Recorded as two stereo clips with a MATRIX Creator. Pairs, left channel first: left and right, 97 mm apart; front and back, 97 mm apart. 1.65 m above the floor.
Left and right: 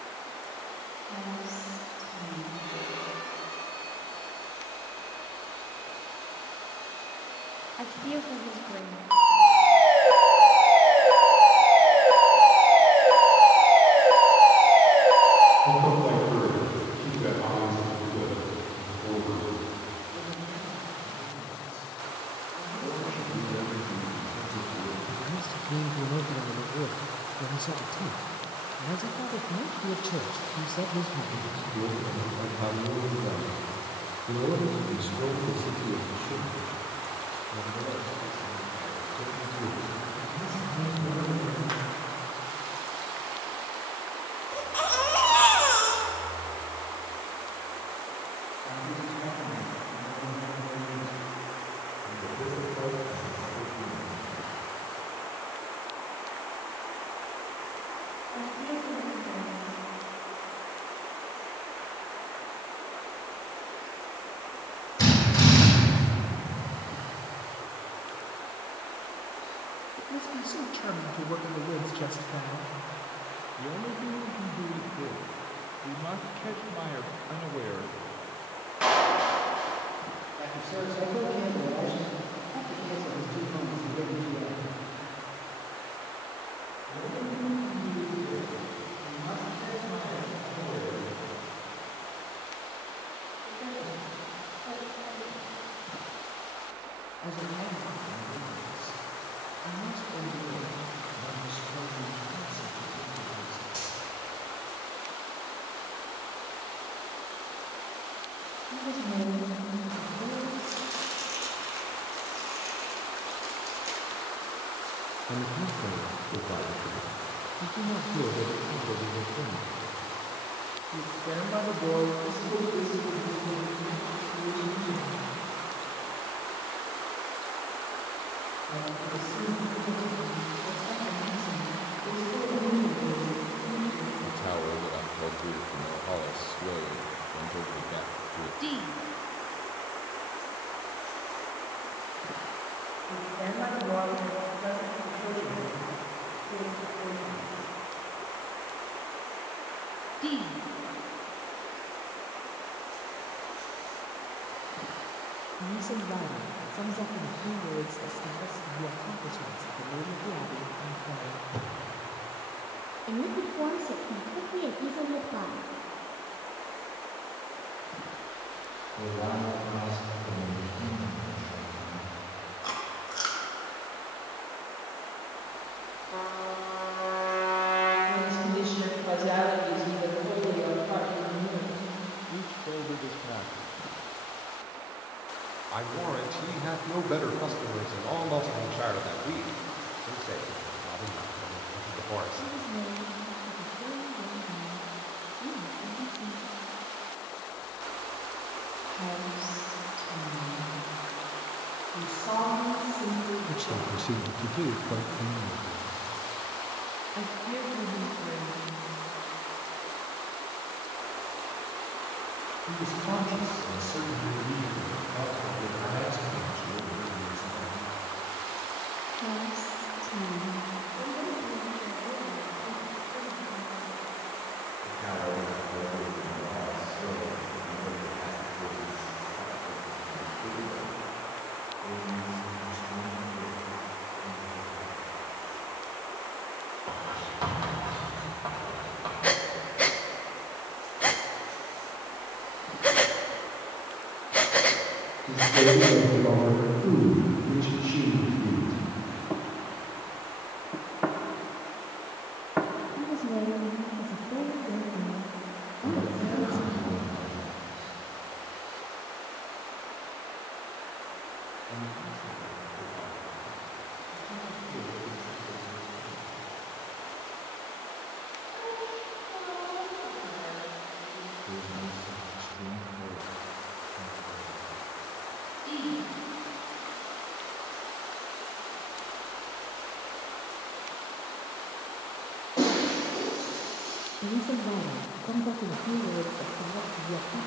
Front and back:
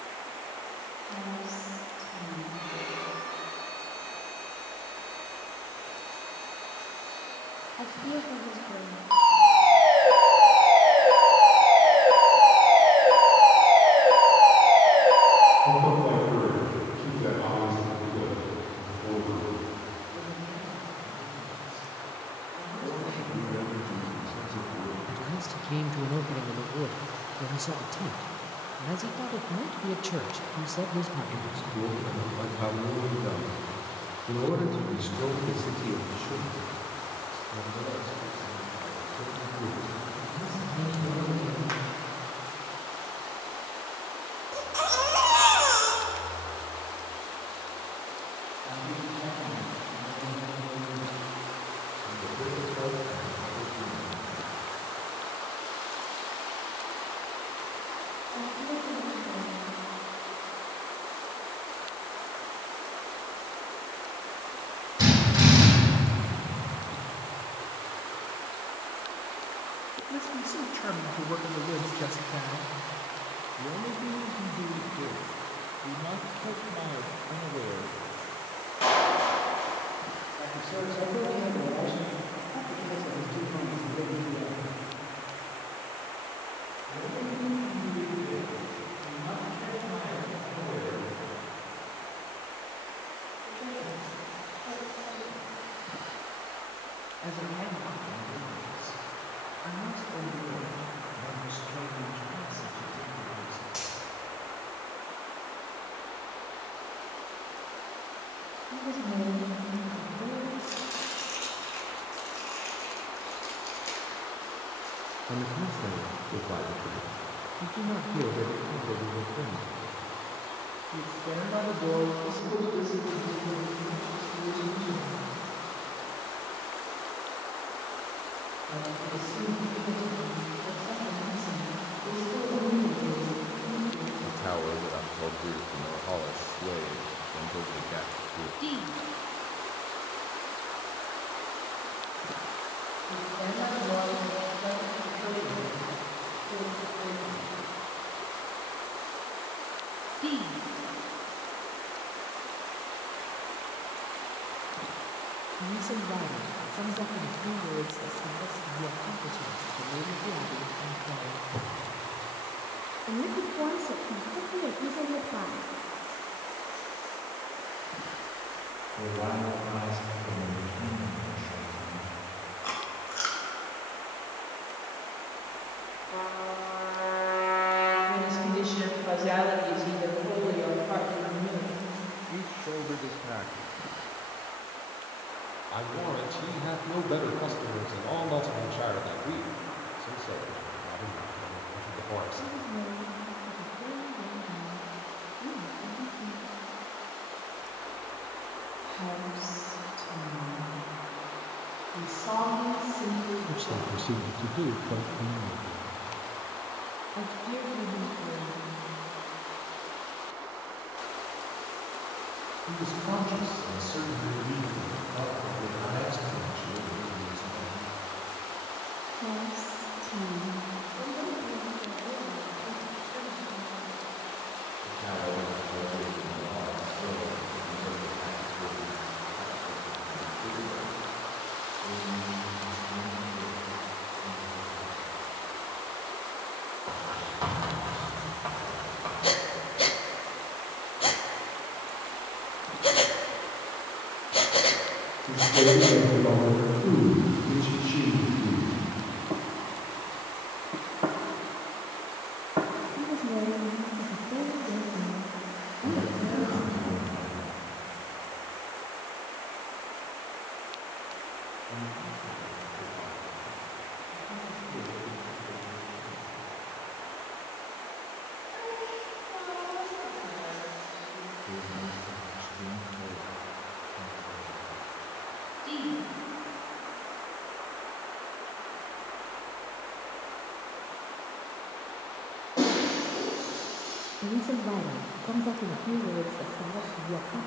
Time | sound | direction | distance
0.9 | a woman speaking | 40° right | 4 m
2.5 | a violin | 80° left | 4.5 m
7.8 | a woman speaking | 5° left | 0.6 m
9.1 | a fire alarm | 155° right | 1.4 m
15.7 | a man speaking | 15° left | 4 m
20.1 | a woman speaking | 145° right | 3 m
22.8 | a man speaking | 30° left | 1.9 m
25.1 | a man speaking | 90° left | 0.5 m
31.3 | a man speaking | 80° right | 1.4 m
37.5 | a man speaking | 10° right | 1.3 m
40.2 | a man speaking | 10° left | 5 m
41.7 | a clap | 125° right | 1.2 m
44.5 | a baby crying | 145° left | 0.8 m
48.6 | a man speaking | 115° left | 3.5 m
52.0 | a man speaking | 100° left | 4.5 m
58.3 | a woman speaking | 15° right | 5 m
65.0 | a drill | 135° left | 4 m
70.0 | a man speaking | 65° left | 0.9 m
73.6 | a man speaking | 165° right | 0.8 m
78.8 | a clap | 10° right | 2 m
80.4 | a man speaking | 35° right | 2.5 m
86.9 | a man speaking | 65° left | 5 m
93.4 | a woman speaking | 160° right | 3 m
97.2 | a woman speaking | 70° left | 1.4 m
103.7 | a dropped coin | 95° right | 2.5 m
108.7 | a woman speaking | 135° right | 2 m
110.6 | chopping | 45° right | 1.3 m
115.3 | a man speaking | 120° left | 0.8 m
120.9 | a woman speaking | 165° right | 1.1 m
122.2 | a woman speaking | 30° right | 5 m
128.7 | a woman speaking | 120° left | 4.5 m
134.2 | a man speaking | 65° left | 0.5 m
138.6 | a woman speaking | straight ahead | 0.5 m
143.1 | a woman speaking | 25° right | 2.5 m
145.0 | a woman speaking | 115° left | 3 m
150.2 | a woman speaking | 170° left | 0.8 m
155.6 | a woman speaking | 135° left | 0.8 m
161.5 | a whoosh | 135° right | 0.7 m
163.1 | a woman speaking | 120° right | 0.6 m
169.0 | a man speaking | 85° left | 3.5 m
172.6 | chewing | 60° left | 1.5 m
176.1 | a trumpet | 25° left | 1.7 m
178.1 | a woman speaking | 100° right | 1.8 m
182.3 | a man speaking | 115° left | 0.5 m
185.7 | a man speaking | 10° right | 1.0 m
192.4 | a woman speaking | 10° left | 0.8 m
198.8 | a woman speaking | 15° right | 1.6 m
201.9 | a woman speaking | 60° left | 1.9 m
203.5 | a man speaking | 175° right | 0.6 m
207.2 | a woman speaking | 15° right | 1.3 m
212.7 | a man speaking | 150° right | 2.5 m
219.1 | a woman speaking | 135° left | 0.7 m
221.0 | a woman speaking | 125° right | 3 m
224.8 | a man speaking | 5° right | 3 m
231.8 | a man speaking | 20° right | 2.5 m
236.9 | writing | 130° right | 2.0 m
239.2 | breathing | 15° left | 0.6 m
245.3 | a woman speaking | 45° right | 4 m
249.3 | knocking | 170° right | 0.8 m
253.0 | a woman speaking | 145° left | 0.8 m
255.8 | a man speaking | 30° left | 4.5 m
261.7 | a man speaking | 5° left | 2.0 m
268.5 | a woman speaking | 65° left | 3.5 m
271.5 | a man speaking | 110° right | 0.9 m
275.6 | a woman speaking | 90° left | 5 m
282.6 | breaking glass | 45° left | 5 m
284.2 | a woman speaking | 85° left | 0.5 m